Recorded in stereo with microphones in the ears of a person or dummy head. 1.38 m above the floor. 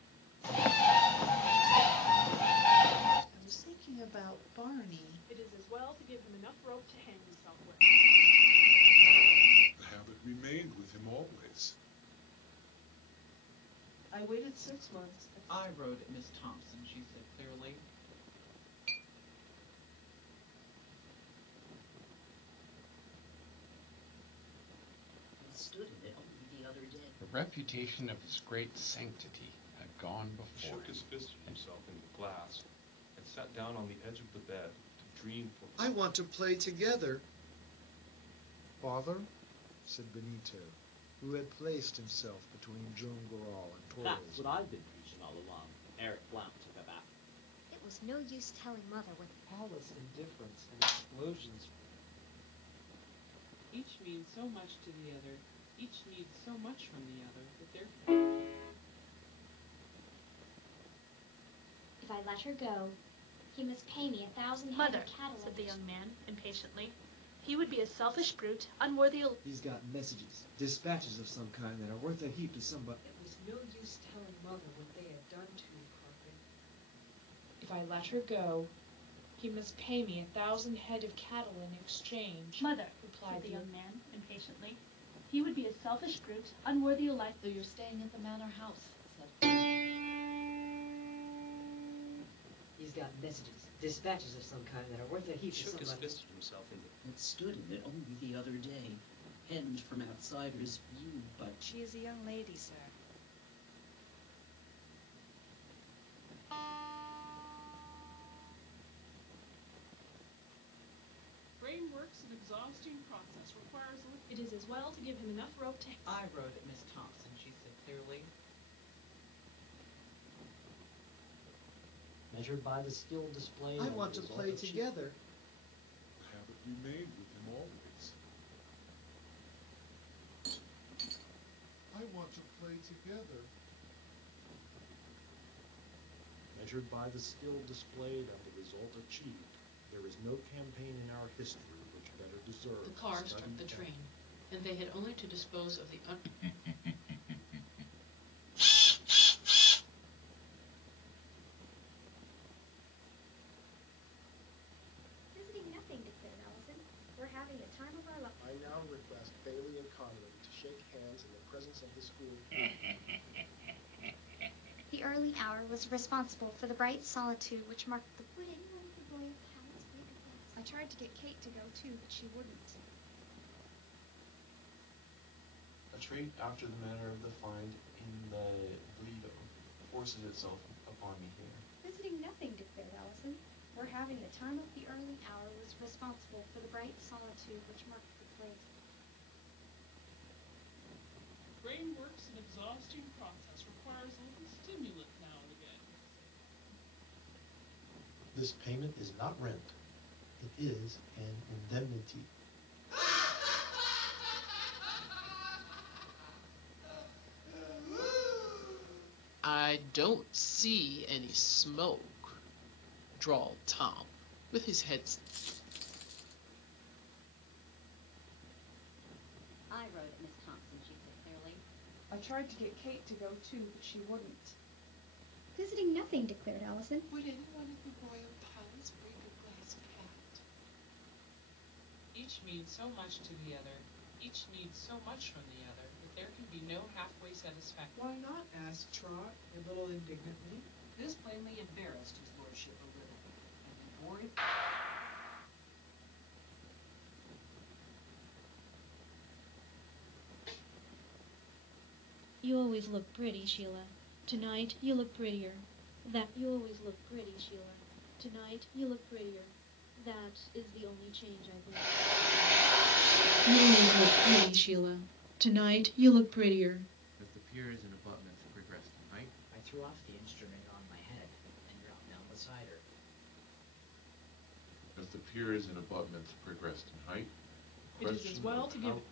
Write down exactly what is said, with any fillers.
I was thinking about Barney. It is as well to give him enough rope to hang himself with. The habit remained with him always. I waited six months. I wrote Miss Thompson, she said clearly. Stood in it only the other day. The reputation of his great sanctity had gone before He shook him. his fist at himself in the glass and sat down on the edge of the bed to dream for I want to play together. Father, said Benito, who had placed himself between Joan Garral and Torres. That's what I've been preaching all along. Eric Blount took her back. It was no use telling Mother what Paula's indifference and explosions. Each means so much to the other. Each needs so much from the other that they're... If I let her go, he must pay me a thousand Mother, said the young man, impatiently. He would be a selfish brute, unworthy of... He's got messages, dispatches of some kind that are worth a heap to somebody. It was no use telling Mother what they had done to me, Parker. If I let her go, he must pay me a thousand head of cattle in exchange. Mother, replied the young man, impatiently. He would be a selfish brute, unworthy alike. So you're staying at the manor house, said He's got messages, dispatches of some kind that are worth a heap to somebody. He shook his fist at himself in the... It stood in it only the other day, hemmed from outsiders' view, but... She is a young lady, sir. Framework's an exhausting process, requires... It is as well to give him enough rope to... I wrote it, Miss Thompson, she said clearly. Measured by the skill displayed... I want to play together. The habit remained with him always. I want to play together. Measured by the skill displayed and the result achieved, there is no campaign in our history which better deserves... The car struck the train, and they had only to dispose of the... Un Visiting nothing, declared Allison. We're having the time of our life. I now request Bailey and Conway to shake hands in the presence of the school. The early hour was responsible for the bright solitude which marked the... Would anyone at the Royal Palace break a fast? I tried to get Kate to go too, but she wouldn't. A trait after the manner of the find in the Lido forces itself upon me here. Visiting nothing, declared Allison. We're having the time of the early hour was responsible for the bright solitude which marked the place. Brain work's an exhausting process, requires a little stimulant now and again. This payment is not rent. It is an indemnity. I don't see any smoke, drawled Tom, with his head... I wrote it, Miss Thompson, she said clearly. I tried to get Kate to go too, but she wouldn't. Visiting nothing, declared Allison. Would anyone at the Royal Palace break a glass cat? Each means so much to the other. Each needs so much from the other that there can be no halfway satisfaction. Why not? Asked Trot, a little indignantly. This plainly embarrassed his lordship a little, and he bore it. You always look pretty, Sheila. Tonight, you look prettier. That you always look pretty, Sheila. Tonight, you look prettier. That is the only change, I believe. You always look pretty, Sheila. Tonight, you look prettier. As the piers and abutments progressed tonight, I threw off the instrument on my head and dropped down beside her. As the piers and abutments progressed in height, it is as well to give...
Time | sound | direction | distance
0.4 | a bird | 15° left (ahead or behind) | 0.9 m
3.3 | a woman speaking | 50° left (ahead or behind) | 1.0 m
5.3 | a woman speaking | 40° left (ahead or behind) | 0.8 m
7.8 | an alarm | 55° left (ahead or behind) | 0.6 m
9.8 | a man speaking | 80° left | 1.1 m
14.1 | a woman speaking | 50° left (ahead or behind) | 2 m
15.5 | a woman speaking | 20° left (ahead or behind) | 1.6 m
18.9 | a clink | 35° right (ahead or behind) | 1.2 m
25.4 | a woman speaking | 75° left (ahead or behind) | 2.5 m
27.2 | a man speaking | 20° left (ahead or behind) | 0.8 m
30.5 | a man speaking | 10° left (ahead or behind) | 1.6 m
35.8 | a man speaking | 50° right (ahead or behind) | 0.6 m
38.8 | a man speaking | 15° left (ahead or behind) | 0.6 m
44.0 | a man speaking | 40° left (ahead or behind) | 0.7 m
47.7 | a woman speaking | 80° left | 0.6 m
49.5 | a man speaking | 25° left (ahead or behind) | 0.7 m
50.8 | a clap | 50° left (ahead or behind) | 1.4 m
53.7 | a woman speaking | 35° left (ahead or behind) | 0.6 m
58.1 | a piano | 30° left (ahead or behind) | 0.5 m
62.0 | a woman speaking | 25° left (ahead or behind) | 1.9 m
64.8 | a woman speaking | 70° right (ahead or behind) | 0.6 m
69.4 | a man speaking | 15° right (ahead or behind) | 0.8 m
73.0 | a woman speaking | 45° left (ahead or behind) | 1.9 m
77.6 | a woman speaking | 30° right (ahead or behind) | 1.3 m
82.6 | a woman speaking | 15° left (ahead or behind) | 0.9 m
87.4 | a woman speaking | 10° left (ahead or behind) | 1.5 m
89.4 | a piano | 40° right (ahead or behind) | 1.2 m
92.8 | a man speaking | 55° left (ahead or behind) | 1.2 m
95.5 | a man speaking | 50° left (ahead or behind) | 1.0 m
97.0 | a woman speaking | 80° left | 2 m
101.6 | a woman speaking | 60° left (ahead or behind) | 0.6 m
106.5 | a guitar | 5° left (ahead or behind) | 0.8 m
111.6 | a woman speaking | 65° right (ahead or behind) | 0.6 m
114.3 | a woman speaking | 65° left (ahead or behind) | 1.5 m
116.1 | a woman speaking | 60° left (ahead or behind) | 1.6 m
122.3 | a man speaking | 60° left (ahead or behind) | 2.5 m
123.8 | a man speaking | 20° left (ahead or behind) | 1.0 m
126.2 | a man speaking | 70° left (ahead or behind) | 0.7 m
130.4 | a rattle | 35° right (ahead or behind) | 1.4 m
131.9 | a man speaking | 45° left (ahead or behind) | 1.6 m
136.5 | a man speaking | 65° right (ahead or behind) | 0.9 m
142.8 | a woman speaking | 45° left (ahead or behind) | 1.9 m
146.2 | laughter | 50° left (ahead or behind) | 0.9 m
148.6 | a drill | 35° left (ahead or behind) | 1.9 m
155.3 | a woman speaking | 10° right (ahead or behind) | 1.4 m
158.4 | a man speaking | 75° left (ahead or behind) | 1.3 m
162.5 | laughter | 55° right (ahead or behind) | 0.7 m
164.9 | a woman speaking | 80° left | 0.9 m
168.4 | a woman speaking | 80° left | 1.8 m
170.6 | a woman speaking | 50° right (ahead or behind) | 0.6 m
175.9 | a man speaking | 85° left | 3 m
181.8 | a woman speaking | 40° left (ahead or behind) | 1.3 m
184.8 | a woman speaking | 80° left | 2.5 m
191.6 | a woman speaking | 30° left (ahead or behind) | 2 m
198.3 | a man speaking | 75° left (ahead or behind) | 2.5 m
202.9 | laughter | 70° left (ahead or behind) | 1.2 m
209.4 | a woman speaking | 85° left | 0.6 m
215.3 | a dropped coin | 40° left (ahead or behind) | 1.2 m
219.7 | a woman speaking | 55° left (ahead or behind) | 0.7 m
222.1 | a woman speaking | 45° left (ahead or behind) | 1.5 m
225.6 | a woman speaking | 45° right (ahead or behind) | 0.5 m
227.1 | a woman speaking | 75° left (ahead or behind) | 1.7 m
232.1 | a woman speaking | 85° left | 3 m
238.0 | a woman speaking | 75° left (ahead or behind) | 2.5 m
241.0 | a woman speaking | 85° left | 2.5 m
244.4 | a gunshot | centre (ahead or behind) | 1.4 m
250.5 | a snare drum | 40° left (ahead or behind) | 2.0 m
252.4 | a woman speaking | 35° right (ahead or behind) | 0.6 m
256.4 | a woman speaking | 25° left (ahead or behind) | 0.7 m
261.8 | a drill | 10° right (ahead or behind) | 0.7 m
263.5 | a woman speaking | 50° right (ahead or behind) | 0.8 m
267.2 | a man speaking | 60° right (ahead or behind) | 0.8 m
269.5 | a man speaking | 60° left (ahead or behind) | 1.6 m
275.0 | a man speaking | 75° left (ahead or behind) | 1.7 m
278.0 | a woman speaking | 65° left (ahead or behind) | 0.8 m